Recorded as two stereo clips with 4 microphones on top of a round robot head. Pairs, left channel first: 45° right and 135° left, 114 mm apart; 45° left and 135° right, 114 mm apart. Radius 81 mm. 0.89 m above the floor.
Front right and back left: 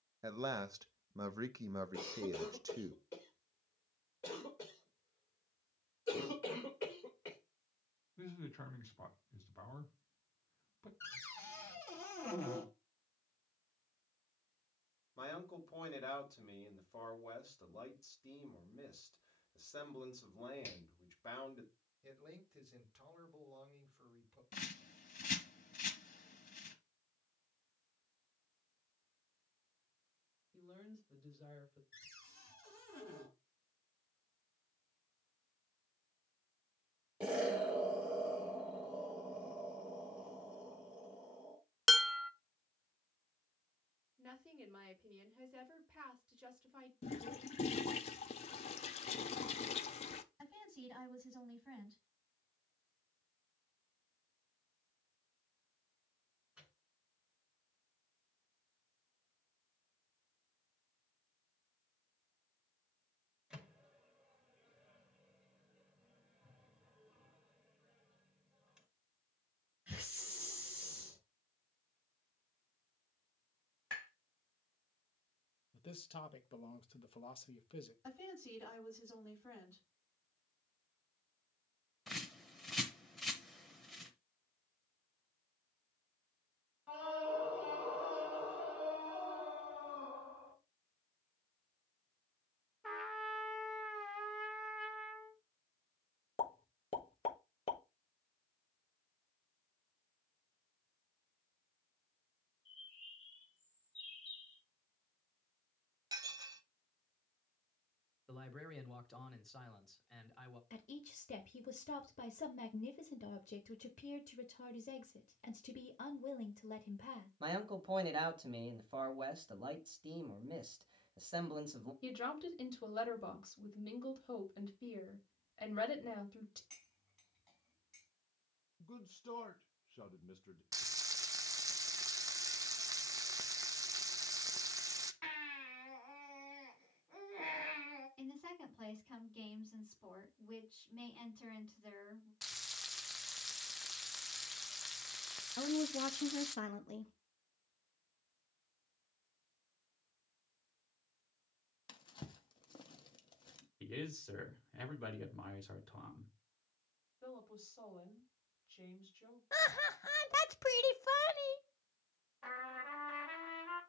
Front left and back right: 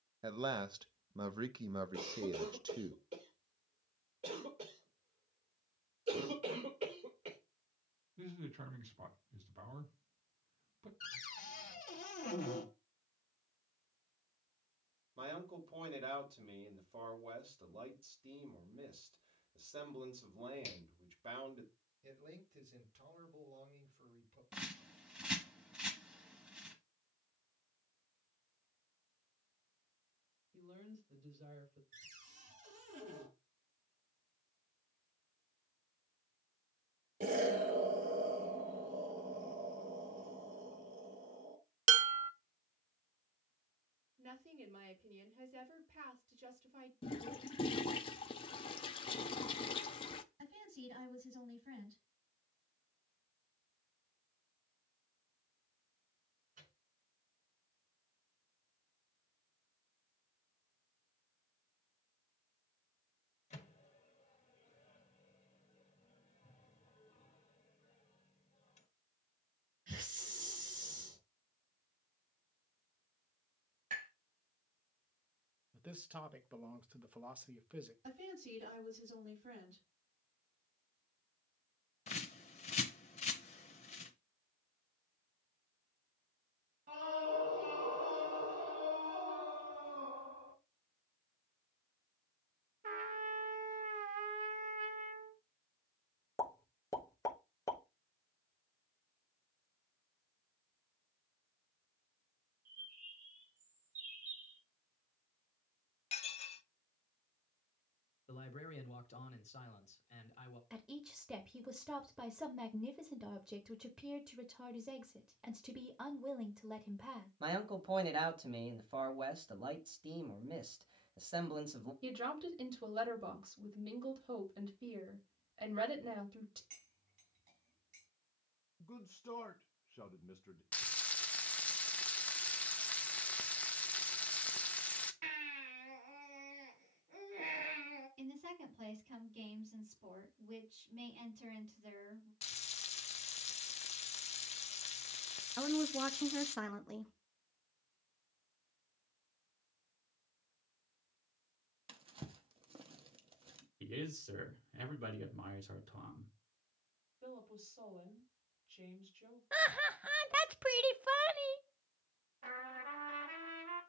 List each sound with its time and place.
0.2 s a man speaking: 175° right, 0.7 m
1.9 s a cough: 110° right, 3 m
8.2 s a man speaking: 110° right, 1.7 m
11.0 s a cupboard door: 30° left, 1.2 m
15.2 s a man speaking: 100° right, 2.5 m
20.6 s a finger snap: 25° left, 1.3 m
22.0 s a man speaking: 140° right, 3 m
24.5 s a bird: 55° right, 1.1 m
30.5 s a woman speaking: 125° right, 5 m
31.9 s a cupboard door: 120° right, 6.5 m
37.2 s an explosion: 140° right, 2 m
41.9 s dishes clattering: 135° right, 0.6 m
44.2 s a woman speaking: 140° right, 2.5 m
47.0 s a toilet flushing: 5° right, 0.5 m
50.4 s a woman speaking: 130° right, 6.5 m
56.6 s a microwave: 140° right, 4.5 m
63.5 s a microwave: 55° left, 1.7 m
69.9 s a hiss: 140° right, 4.5 m
73.9 s tapping: 125° right, 4.5 m
75.7 s a man speaking: 60° right, 1.0 m
78.0 s a woman speaking: 120° right, 6 m
82.1 s a bird: 45° left, 0.7 m
86.9 s a scream: 140° right, 4.5 m
92.8 s a trumpet: 135° right, 1.0 m
96.4 s a pop: 15° right, 1.5 m
102.7 s a bird: 125° right, 5.5 m
106.1 s dishes clattering: 80° left, 0.6 m
108.3 s a man speaking: 45° left, 1.6 m
110.7 s a woman speaking: 55° right, 1.3 m
117.4 s a man speaking: straight behind, 1.4 m
122.0 s a woman speaking: 90° right, 2 m
126.7 s cutlery clinking: 130° right, 4.5 m
128.8 s a man speaking: 15° right, 0.9 m
130.7 s frying: 110° left, 0.8 m
135.2 s a baby crying: 125° right, 5 m
138.2 s a woman speaking: 125° right, 3 m
142.4 s frying: 50° left, 0.5 m
145.6 s a woman speaking: 50° right, 1.0 m
151.9 s a drawer: 95° right, 0.8 m
153.8 s a man speaking: 125° right, 3.5 m
157.2 s a woman speaking: 115° right, 4 m
159.5 s laughter: 70° right, 0.5 m
162.4 s a trumpet: 135° right, 5 m